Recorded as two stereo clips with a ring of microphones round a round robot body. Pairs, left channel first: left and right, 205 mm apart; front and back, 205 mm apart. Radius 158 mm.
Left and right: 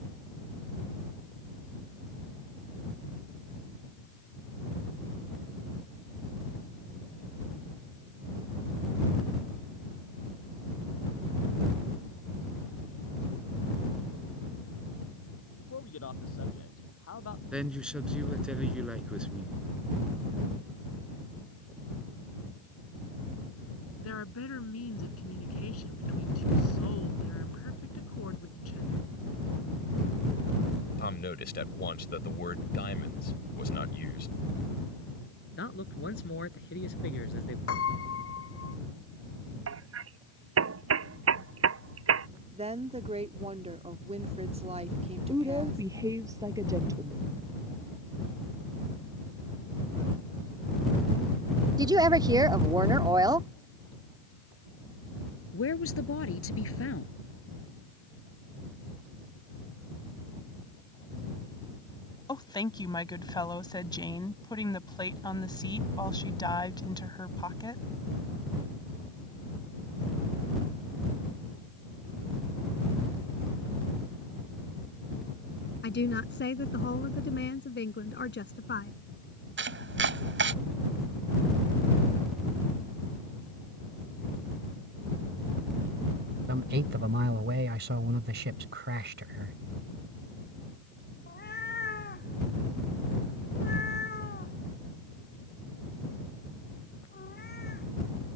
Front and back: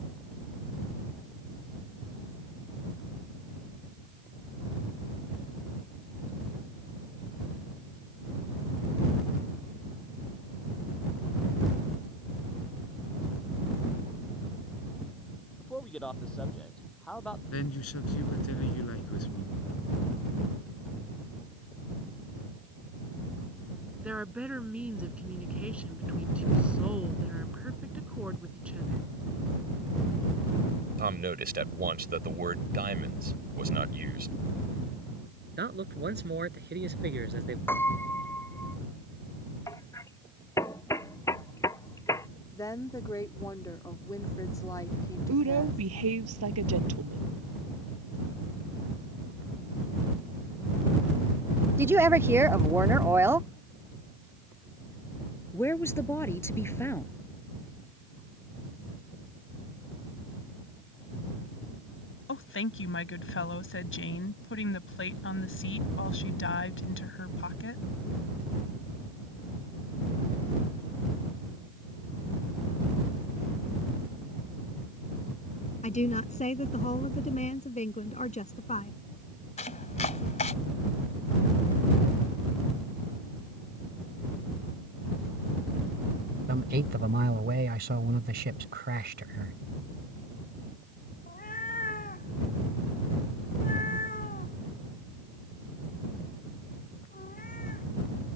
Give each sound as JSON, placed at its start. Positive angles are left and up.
{"t": 15.6, "sound": "a man speaking", "azimuth_deg": 85}
{"t": 17.5, "sound": "a man speaking", "azimuth_deg": -5}
{"t": 24.0, "sound": "a woman speaking", "azimuth_deg": 95}
{"t": 31.0, "sound": "a man speaking", "azimuth_deg": 140}
{"t": 35.6, "sound": "a man speaking", "azimuth_deg": 140}
{"t": 37.7, "sound": "a piano", "azimuth_deg": 80}
{"t": 39.7, "sound": "hammering", "azimuth_deg": -80}
{"t": 42.5, "sound": "a woman speaking", "azimuth_deg": -60}
{"t": 45.3, "sound": "a woman speaking", "azimuth_deg": -170}
{"t": 51.8, "sound": "a woman speaking", "azimuth_deg": -120}
{"t": 55.5, "sound": "a woman speaking", "azimuth_deg": 80}
{"t": 62.3, "sound": "a woman speaking", "azimuth_deg": 20}
{"t": 75.8, "sound": "a woman speaking", "azimuth_deg": 55}
{"t": 79.6, "sound": "chopping", "azimuth_deg": -65}
{"t": 86.5, "sound": "a man speaking", "azimuth_deg": -130}
{"t": 91.3, "sound": "a cat meowing", "azimuth_deg": 50}